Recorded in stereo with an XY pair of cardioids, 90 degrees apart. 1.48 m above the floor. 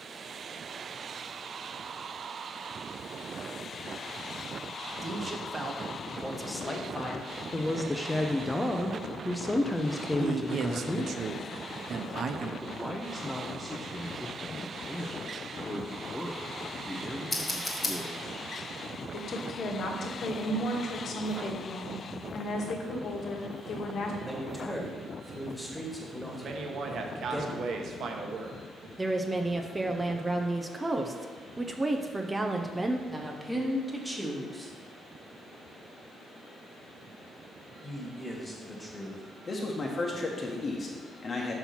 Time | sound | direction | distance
5.0 | a man speaking | 45° right | 1.6 m
7.5 | a woman speaking | 15° left | 0.6 m
10.2 | a man speaking | 65° right | 0.6 m
12.6 | a man speaking | 10° left | 0.7 m
17.3 | scissors | 25° left | 1.5 m
19.1 | a woman speaking | 65° left | 1.4 m
24.2 | a man speaking | straight ahead | 1.9 m
26.4 | a man speaking | 65° right | 1.1 m
29.0 | a woman speaking | 20° right | 0.6 m
33.1 | a woman speaking | 10° right | 1.4 m
37.8 | a man speaking | 10° left | 1.7 m
39.5 | a man speaking | 40° left | 1.1 m